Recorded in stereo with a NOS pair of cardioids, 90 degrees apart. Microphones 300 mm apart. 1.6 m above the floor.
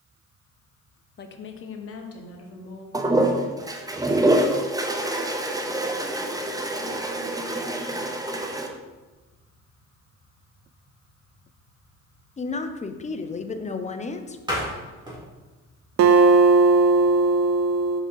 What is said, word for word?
like making a mountain out of a molehill. He knocked repeatedly, but no one answered.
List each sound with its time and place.
1.2 s a woman speaking: 35° left, 0.8 m; by 2.8 s 55° left, 1.8 m
2.9 s a toilet flushing: 15° right, 0.7 m
12.4 s a woman speaking: 25° left, 0.7 m
14.5 s a door slam: 15° right, 2.5 m
16.0 s a guitar: 65° right, 0.6 m